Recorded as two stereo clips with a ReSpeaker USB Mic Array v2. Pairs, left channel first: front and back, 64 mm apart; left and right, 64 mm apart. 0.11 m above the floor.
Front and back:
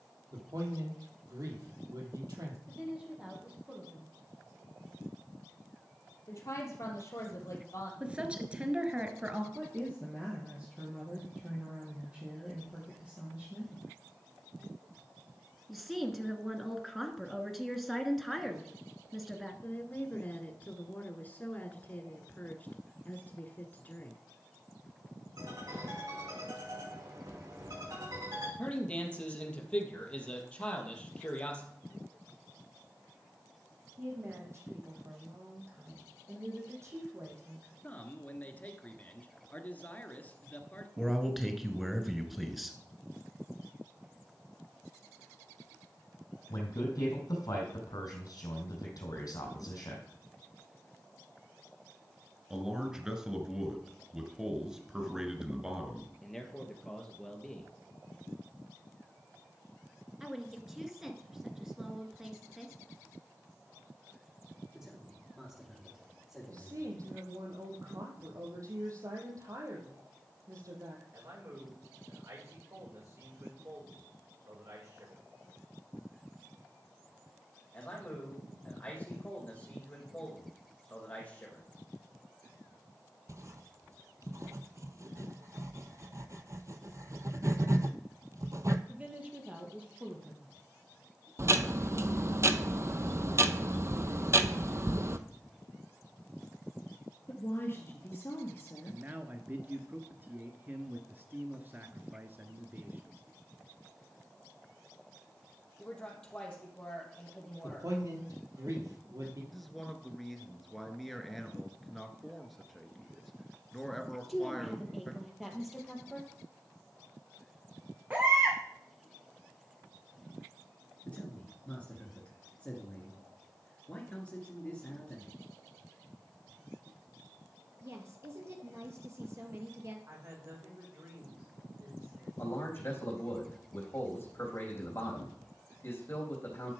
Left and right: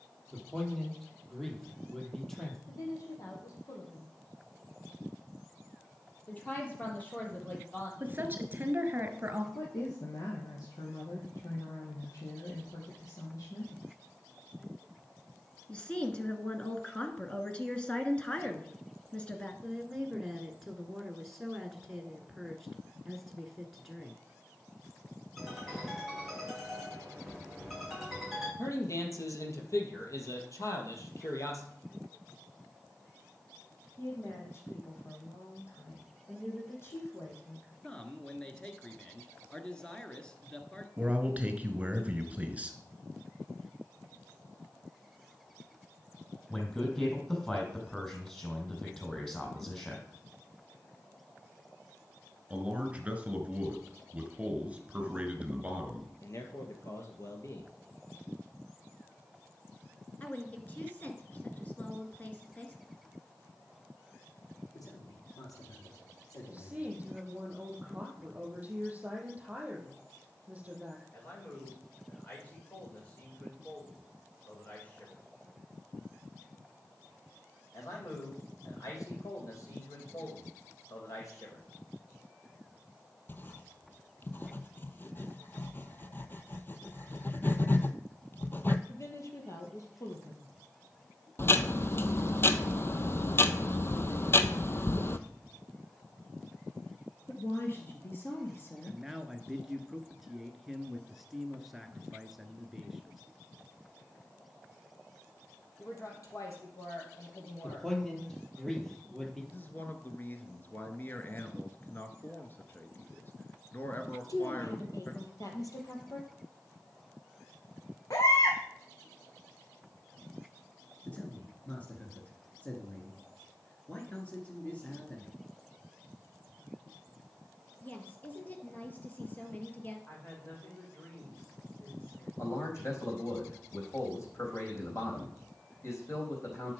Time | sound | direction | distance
0.3 | a man speaking | 175° left | 3.5 m
2.7 | a woman speaking | 110° left | 4.5 m
6.3 | a woman speaking | 35° left | 3.5 m
8.0 | a woman speaking | 120° right | 1.3 m
9.6 | a woman speaking | 110° left | 3.5 m
15.7 | a woman speaking | 95° left | 1.5 m
19.6 | a woman speaking | straight ahead | 1.4 m
25.4 | a ringtone | straight behind | 7.5 m
28.6 | a man speaking | 70° left | 2.5 m
34.0 | a woman speaking | 135° left | 4 m
37.8 | a man speaking | 35° left | 1.4 m
41.0 | a man speaking | 95° right | 1.4 m
46.5 | a man speaking | 10° left | 4 m
52.5 | a man speaking | 115° right | 1.7 m
56.2 | a man speaking | 85° left | 2 m
60.2 | a woman speaking | 105° left | 1.7 m
64.7 | a man speaking | 95° left | 5.5 m
66.5 | a woman speaking | 155° right | 5 m
71.1 | a man speaking | 150° left | 7.5 m
77.7 | a man speaking | 65° left | 5.5 m
83.3 | writing | 145° left | 0.7 m
88.9 | a woman speaking | 115° left | 2.5 m
91.4 | ticking | 140° left | 0.7 m
97.3 | a woman speaking | 50° left | 1.9 m
98.9 | a man speaking | 175° right | 1.2 m
105.8 | a woman speaking | 75° left | 4 m
107.6 | a man speaking | 175° left | 3 m
109.5 | a man speaking | 90° left | 1.2 m
114.2 | a woman speaking | 90° left | 2.5 m
118.1 | a baby crying | 115° left | 3 m
121.0 | a man speaking | 55° left | 1.9 m
127.8 | a woman speaking | 145° left | 2.5 m
130.1 | a woman speaking | 145° left | 7 m
132.4 | a man speaking | 55° left | 4.5 m